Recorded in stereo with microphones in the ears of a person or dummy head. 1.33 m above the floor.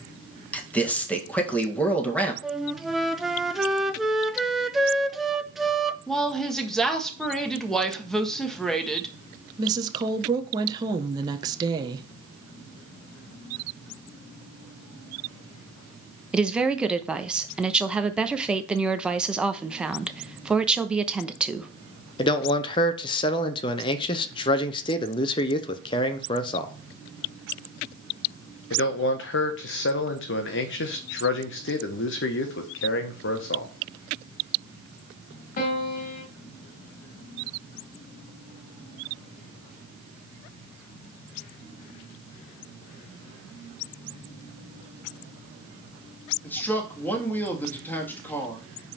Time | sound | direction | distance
0.5 | a man speaking | 5° left (ahead or behind) | 1.8 m
2.4 | a flute | centre (ahead or behind) | 0.5 m
6.1 | a woman speaking | centre (ahead or behind) | 1.5 m
9.6 | a woman speaking | 25° right (ahead or behind) | 1.1 m
16.3 | a woman speaking | 5° right (ahead or behind) | 0.8 m
22.2 | a man speaking | 25° left (ahead or behind) | 0.6 m
28.7 | a man speaking | 60° left (ahead or behind) | 1.3 m
35.6 | a piano | 50° left (ahead or behind) | 2.0 m
46.4 | a man speaking | 10° left (ahead or behind) | 2 m